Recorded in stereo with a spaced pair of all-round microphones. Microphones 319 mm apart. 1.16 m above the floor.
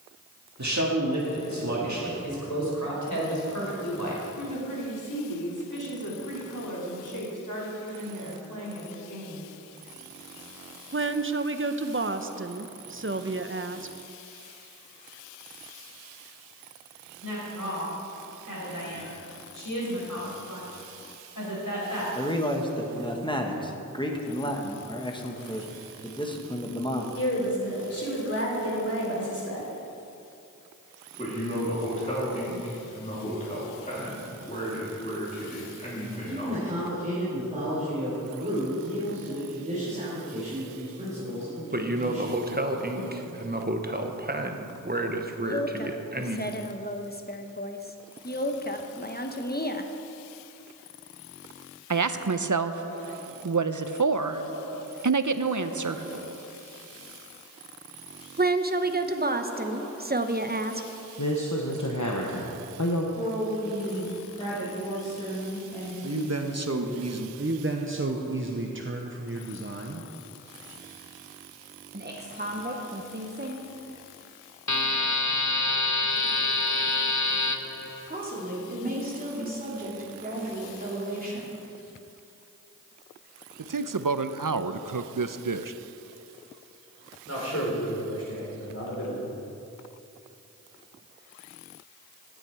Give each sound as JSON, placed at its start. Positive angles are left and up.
{"t": 0.6, "sound": "a man speaking", "side_deg": -60, "distance_m": 1.9}
{"t": 2.2, "sound": "a man speaking", "side_deg": 65, "distance_m": 4.5}
{"t": 4.4, "sound": "a woman speaking", "side_deg": 70, "distance_m": 3.0}
{"t": 10.9, "sound": "a woman speaking", "side_deg": -40, "distance_m": 0.7}
{"t": 17.2, "sound": "a woman speaking", "side_deg": 85, "distance_m": 5.0}
{"t": 22.1, "sound": "a man speaking", "side_deg": 15, "distance_m": 1.3}
{"t": 27.1, "sound": "a woman speaking", "side_deg": 45, "distance_m": 3.5}
{"t": 31.2, "sound": "a man speaking", "side_deg": 25, "distance_m": 3.0}
{"t": 36.2, "sound": "a man speaking", "side_deg": -25, "distance_m": 4.0}
{"t": 41.7, "sound": "a man speaking", "side_deg": -30, "distance_m": 1.0}
{"t": 45.4, "sound": "a woman speaking", "side_deg": 30, "distance_m": 1.0}
{"t": 51.9, "sound": "a woman speaking", "side_deg": -65, "distance_m": 0.6}
{"t": 58.4, "sound": "a woman speaking", "side_deg": -30, "distance_m": 0.7}
{"t": 61.2, "sound": "a man speaking", "side_deg": 65, "distance_m": 1.1}
{"t": 63.1, "sound": "a woman speaking", "side_deg": 10, "distance_m": 5.0}
{"t": 66.0, "sound": "a man speaking", "side_deg": -50, "distance_m": 1.1}
{"t": 67.4, "sound": "a man speaking", "side_deg": -40, "distance_m": 0.8}
{"t": 71.9, "sound": "a woman speaking", "side_deg": -30, "distance_m": 1.0}
{"t": 74.7, "sound": "a buzzer", "side_deg": 60, "distance_m": 0.8}
{"t": 78.1, "sound": "a woman speaking", "side_deg": -25, "distance_m": 3.0}
{"t": 83.6, "sound": "a man speaking", "side_deg": -80, "distance_m": 0.6}
{"t": 87.3, "sound": "a man speaking", "side_deg": 50, "distance_m": 4.0}